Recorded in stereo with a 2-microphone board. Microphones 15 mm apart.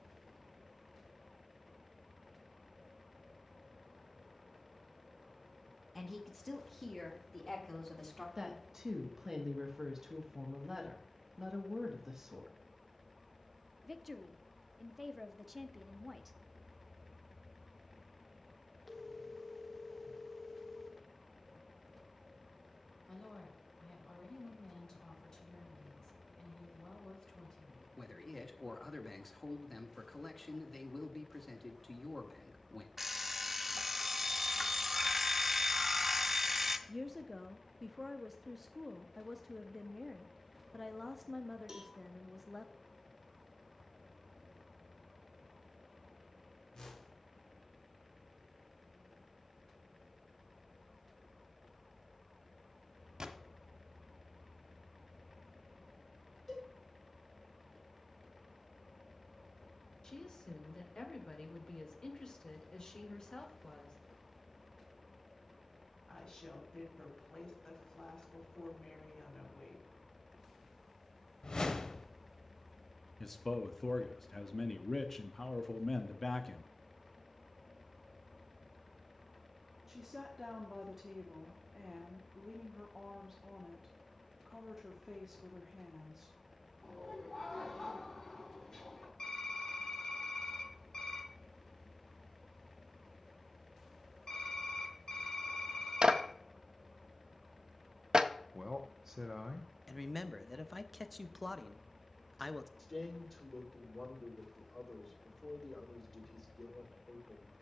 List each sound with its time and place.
6.0 s a woman speaking: 10° left (ahead or behind), 0.9 m; by 8.2 s 35° left (ahead or behind), 2 m
8.3 s a woman speaking: 20° right (ahead or behind), 1.0 m
13.9 s a woman speaking: centre (ahead or behind), 0.7 m
18.9 s a phone ringing: 25° left (ahead or behind), 1.1 m
23.1 s a woman speaking: 60° left (ahead or behind), 3 m
28.0 s a man speaking: 15° left (ahead or behind), 1.1 m
33.0 s an alarm clock: 20° right (ahead or behind), 0.7 m
36.9 s a woman speaking: centre (ahead or behind), 0.6 m
41.7 s a cowbell: 30° right (ahead or behind), 1.2 m
46.7 s a whoosh: 65° left (ahead or behind), 1.7 m
53.2 s a gunshot: 65° right (ahead or behind), 1.0 m
56.5 s a cowbell: 20° left (ahead or behind), 4 m
60.0 s a woman speaking: 75° left (ahead or behind), 1.8 m
66.1 s a woman speaking: 80° left, 3.5 m
71.4 s a whoosh: 75° left (ahead or behind), 0.9 m
73.2 s a man speaking: 30° left (ahead or behind), 0.6 m
79.9 s a woman speaking: 10° right (ahead or behind), 1.1 m
86.8 s laughter: 40° left (ahead or behind), 5.5 m
89.2 s typing on a keyboard: 80° left, 2.5 m
96.0 s a clap: 65° right (ahead or behind), 0.6 m
98.5 s a man speaking: 20° right (ahead or behind), 0.6 m
99.9 s a man speaking: centre (ahead or behind), 0.6 m
102.8 s a man speaking: 20° left (ahead or behind), 1.9 m